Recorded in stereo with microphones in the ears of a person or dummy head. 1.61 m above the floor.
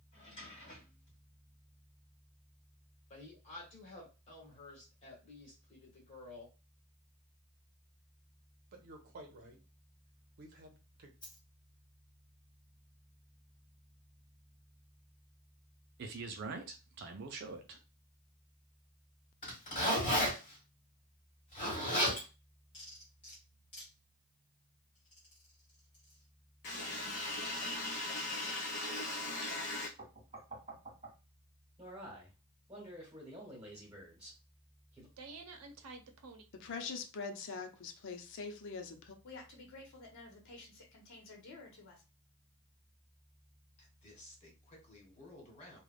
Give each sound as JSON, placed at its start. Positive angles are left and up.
{"t": 0.1, "sound": "a drawer", "side_deg": 35, "distance_m": 1.8}
{"t": 3.1, "sound": "a woman speaking", "side_deg": 35, "distance_m": 1.5}
{"t": 8.7, "sound": "a man speaking", "side_deg": -50, "distance_m": 0.9}
{"t": 11.2, "sound": "a dropped coin", "side_deg": 15, "distance_m": 1.1}
{"t": 16.0, "sound": "a man speaking", "side_deg": -50, "distance_m": 0.5}
{"t": 19.4, "sound": "a zipper", "side_deg": 30, "distance_m": 1.9}
{"t": 22.7, "sound": "cutlery clinking", "side_deg": 25, "distance_m": 0.9}
{"t": 26.6, "sound": "a running tap", "side_deg": 35, "distance_m": 1.0}
{"t": 30.0, "sound": "knocking", "side_deg": -35, "distance_m": 1.6}
{"t": 31.8, "sound": "a man speaking", "side_deg": -15, "distance_m": 1.4}
{"t": 35.2, "sound": "a woman speaking", "side_deg": -80, "distance_m": 0.7}
{"t": 36.5, "sound": "a woman speaking", "side_deg": 65, "distance_m": 0.7}
{"t": 39.2, "sound": "a woman speaking", "side_deg": 65, "distance_m": 1.1}
{"t": 43.8, "sound": "a man speaking", "side_deg": 40, "distance_m": 1.5}